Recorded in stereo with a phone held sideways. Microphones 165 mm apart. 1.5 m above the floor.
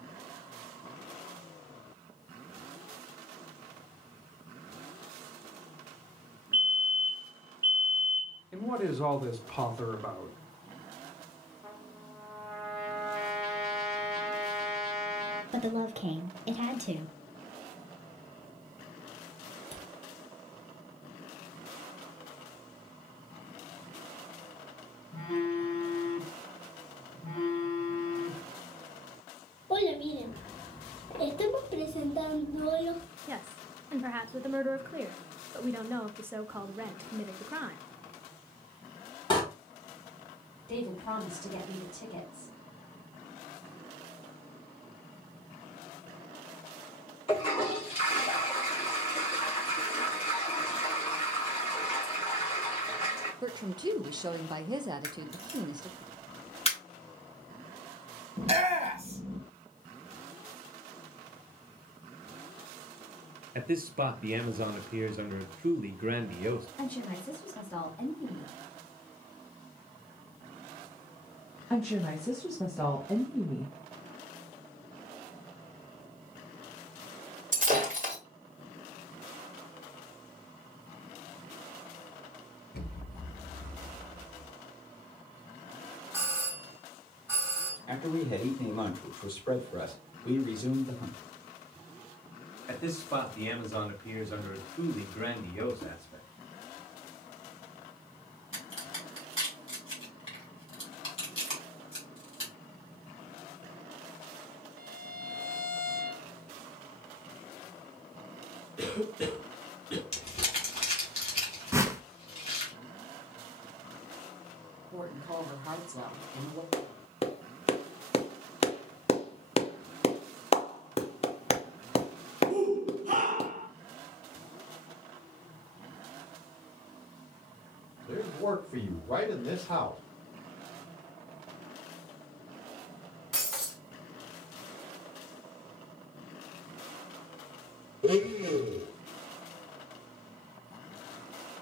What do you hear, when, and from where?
6.5 s a fire alarm: 65° right (ahead or behind), 1.4 m
8.5 s a man speaking: centre (ahead or behind), 0.9 m
11.6 s a trumpet: centre (ahead or behind), 1.8 m
15.5 s a woman speaking: 45° right (ahead or behind), 0.6 m
19.7 s a camera shutter: 40° left (ahead or behind), 1.0 m
25.1 s a phone buzzing: 35° left (ahead or behind), 1.2 m
29.7 s a child speaking: 35° left (ahead or behind), 1.3 m
33.3 s a woman speaking: 15° right (ahead or behind), 0.6 m
39.3 s a door slam: 30° left (ahead or behind), 1.7 m
40.7 s a woman speaking: 25° left (ahead or behind), 3.5 m
47.3 s a toilet flushing: 35° left (ahead or behind), 3.5 m
53.4 s a woman speaking: 25° right (ahead or behind), 0.5 m
55.0 s a camera shutter: 40° left (ahead or behind), 1.3 m
58.4 s a shout: 40° right (ahead or behind), 0.9 m
63.5 s a man speaking: 60° right (ahead or behind), 0.6 m
66.8 s a woman speaking: 10° left (ahead or behind), 1.9 m
71.7 s a woman speaking: 5° left (ahead or behind), 1.0 m
77.5 s breaking glass: 50° right (ahead or behind), 1.6 m
82.7 s an explosion: 70° left (ahead or behind), 0.8 m
86.1 s a doorbell: 15° right (ahead or behind), 1.2 m
87.9 s a man speaking: 30° left (ahead or behind), 2.5 m
92.7 s a man speaking: 15° left (ahead or behind), 1.9 m
95.8 s a whoosh: 5° left (ahead or behind), 1.0 m
98.5 s a crack: 35° left (ahead or behind), 3.5 m
104.8 s a violin: 45° right (ahead or behind), 1.6 m
108.8 s a cough: centre (ahead or behind), 2.5 m
110.1 s crumpling: 40° left (ahead or behind), 2 m
111.7 s a whoosh: 15° right (ahead or behind), 0.5 m
114.9 s a woman speaking: 20° right (ahead or behind), 1.2 m
116.7 s a clap: 40° left (ahead or behind), 0.5 m
122.5 s a shout: 50° right (ahead or behind), 0.6 m
128.1 s a man speaking: 30° left (ahead or behind), 2 m
133.3 s breaking glass: centre (ahead or behind), 3 m
138.0 s a blender: 35° right (ahead or behind), 0.8 m